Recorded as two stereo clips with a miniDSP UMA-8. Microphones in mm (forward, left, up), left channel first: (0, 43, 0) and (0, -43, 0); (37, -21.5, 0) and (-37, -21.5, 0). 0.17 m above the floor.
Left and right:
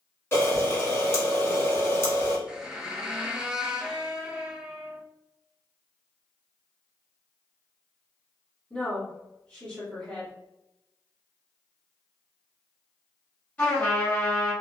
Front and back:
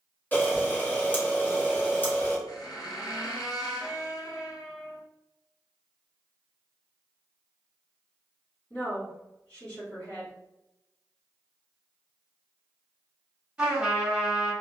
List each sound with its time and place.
0.3 s a camera shutter: 45° left, 1.5 m
2.5 s a squeak: 10° right, 0.6 m
8.7 s a woman speaking: 35° left, 1.6 m
13.6 s a trumpet: 125° left, 1.7 m